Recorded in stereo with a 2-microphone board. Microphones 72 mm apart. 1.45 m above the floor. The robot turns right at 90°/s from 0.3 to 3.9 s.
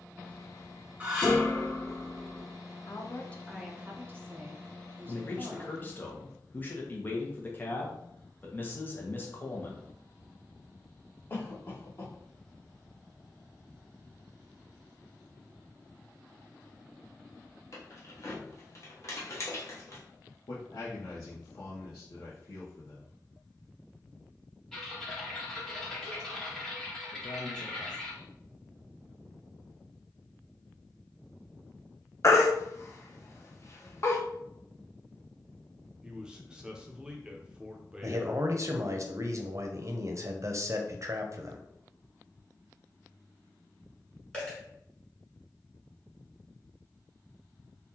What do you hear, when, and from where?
1.0 s dishes clattering: 30° right, 1.3 m; by 2.5 s 105° left, 1.3 m
2.9 s a woman speaking: 120° left, 0.6 m; by 6.1 s 150° right, 0.6 m
5.1 s a man speaking: 25° left (ahead or behind), 0.9 m
11.3 s a cough: 30° left (ahead or behind), 1.1 m
17.7 s keys jangling: 40° left (ahead or behind), 1.0 m
20.5 s a man speaking: 70° left (ahead or behind), 0.8 m
24.7 s typing on a keyboard: 5° left (ahead or behind), 1.3 m
27.1 s a man speaking: 70° left (ahead or behind), 0.6 m
32.2 s a baby crying: 40° left (ahead or behind), 0.6 m
36.0 s a man speaking: 10° right (ahead or behind), 0.5 m
38.0 s a man speaking: 45° right (ahead or behind), 0.6 m
44.3 s a dropped coin: 10° left (ahead or behind), 1.8 m